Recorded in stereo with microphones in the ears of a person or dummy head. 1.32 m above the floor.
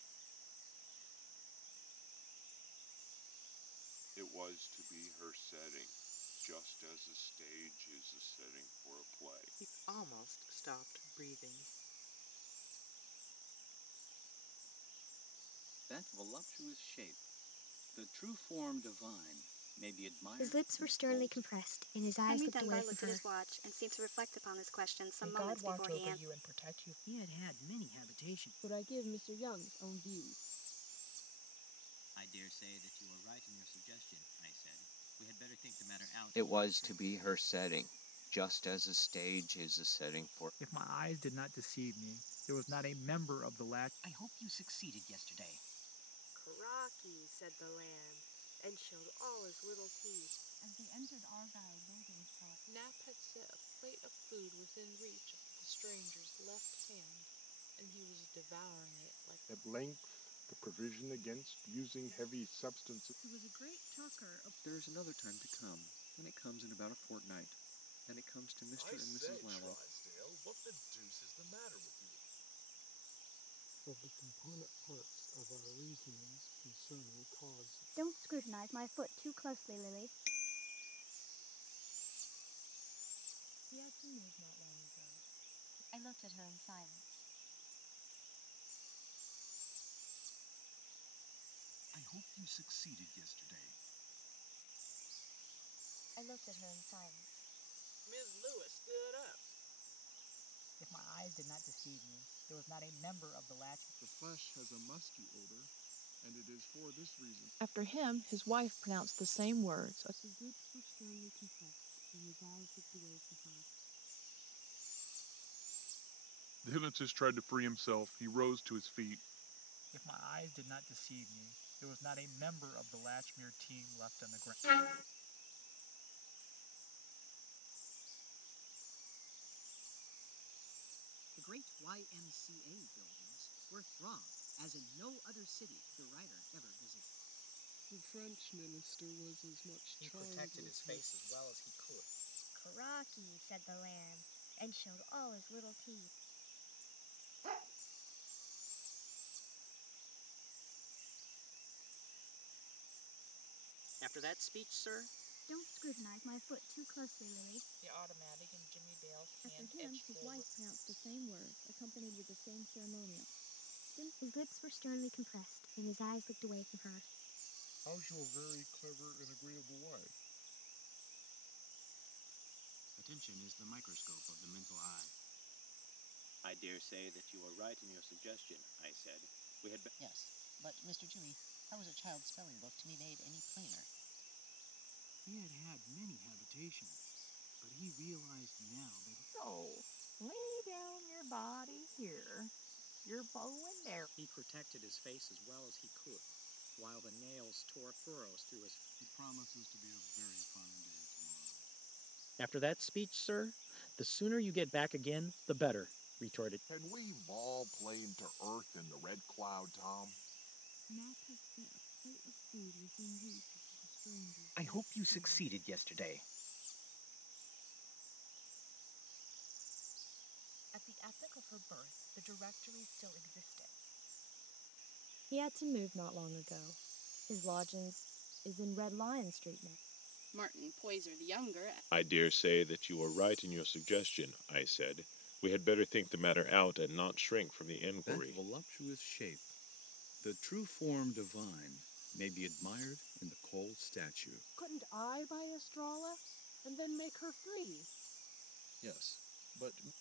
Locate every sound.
4.2 s a man speaking: 10° right (ahead or behind)
9.6 s a woman speaking: 60° left (ahead or behind)
15.9 s a man speaking: 5° left (ahead or behind)
20.4 s a woman speaking: 70° left (ahead or behind)
22.3 s a woman speaking: 85° right
25.2 s a woman speaking: 10° right (ahead or behind)
27.1 s a man speaking: 75° left (ahead or behind)
28.6 s a woman speaking: 30° left (ahead or behind)
32.2 s a man speaking: 60° left (ahead or behind)
36.4 s a man speaking: 25° left (ahead or behind)
40.6 s a man speaking: 65° left (ahead or behind)
44.0 s a man speaking: 5° left (ahead or behind)
46.4 s a woman speaking: 75° left (ahead or behind)
50.6 s a woman speaking: 55° right (ahead or behind)
52.7 s a woman speaking: 70° right (ahead or behind)
59.5 s a man speaking: centre (ahead or behind)
63.2 s a woman speaking: 55° left (ahead or behind)
64.6 s a man speaking: 65° left (ahead or behind)
68.8 s a man speaking: 75° right (ahead or behind)
73.9 s a man speaking: 30° left (ahead or behind)
78.0 s a woman speaking: 10° right (ahead or behind)
80.3 s a bicycle bell: 45° left (ahead or behind)
83.7 s a woman speaking: 65° left (ahead or behind)
85.9 s a woman speaking: 5° left (ahead or behind)
91.9 s a man speaking: 75° right (ahead or behind)
96.2 s a woman speaking: 25° left (ahead or behind)
98.1 s a woman speaking: 75° right (ahead or behind)
100.8 s a man speaking: 20° left (ahead or behind)
104.0 s a man speaking: 40° right (ahead or behind)
107.6 s a woman speaking: 40° right (ahead or behind)
110.2 s a woman speaking: 10° right (ahead or behind)
116.6 s a man speaking: 75° right (ahead or behind)
119.9 s a man speaking: 75° right (ahead or behind)
124.6 s a trumpet: 55° left (ahead or behind)
131.4 s a man speaking: 70° right (ahead or behind)
137.9 s a woman speaking: centre (ahead or behind)
140.0 s a man speaking: 80° left
142.6 s a woman speaking: 55° left (ahead or behind)
147.4 s a dog barking: 40° right (ahead or behind)
154.0 s a man speaking: 80° right
155.5 s a woman speaking: 80° left
157.8 s a woman speaking: 45° right (ahead or behind)
159.4 s a woman speaking: 5° right (ahead or behind)
164.2 s a woman speaking: 85° left
167.8 s a man speaking: 55° left (ahead or behind)
173.0 s a man speaking: 65° right (ahead or behind)
176.4 s a man speaking: 50° right (ahead or behind)
180.0 s a man speaking: 25° right (ahead or behind)
185.3 s a man speaking: 10° right (ahead or behind)
189.3 s a woman speaking: 10° left (ahead or behind)
194.2 s a man speaking: centre (ahead or behind)
199.0 s a man speaking: 65° right (ahead or behind)
202.4 s a man speaking: 5° left (ahead or behind)
206.7 s a man speaking: 20° left (ahead or behind)
210.9 s a woman speaking: 45° left (ahead or behind)
214.6 s a man speaking: 15° left (ahead or behind)
220.7 s a woman speaking: 75° right (ahead or behind)
225.3 s a woman speaking: 40° right (ahead or behind)
230.3 s a woman speaking: 45° right (ahead or behind)
231.9 s a man speaking: 40° left (ahead or behind)
238.1 s a man speaking: 50° left (ahead or behind)
244.6 s a woman speaking: 20° left (ahead or behind)
248.8 s a man speaking: 45° right (ahead or behind)